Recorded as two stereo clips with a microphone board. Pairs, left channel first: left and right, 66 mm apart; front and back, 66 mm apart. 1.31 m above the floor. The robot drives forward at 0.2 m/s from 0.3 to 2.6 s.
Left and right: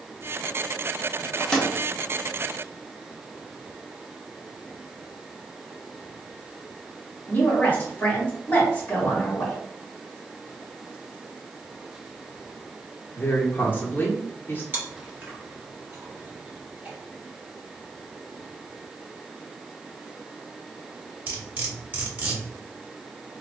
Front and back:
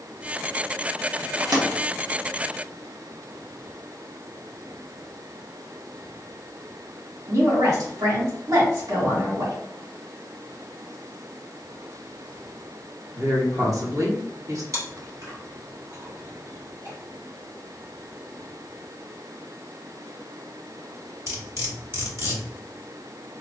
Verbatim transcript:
You are rested, friends. Let's go on our way. Very possibly. He's...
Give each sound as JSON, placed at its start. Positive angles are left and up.
{"t": 1.4, "sound": "a microwave", "azimuth_deg": 165, "distance_m": 0.7}
{"t": 7.3, "sound": "a woman speaking", "azimuth_deg": 155, "distance_m": 1.8}
{"t": 13.1, "sound": "a woman speaking", "azimuth_deg": 150, "distance_m": 1.0}
{"t": 14.7, "sound": "chewing", "azimuth_deg": -150, "distance_m": 1.6}
{"t": 21.3, "sound": "cutlery clinking", "azimuth_deg": -145, "distance_m": 1.2}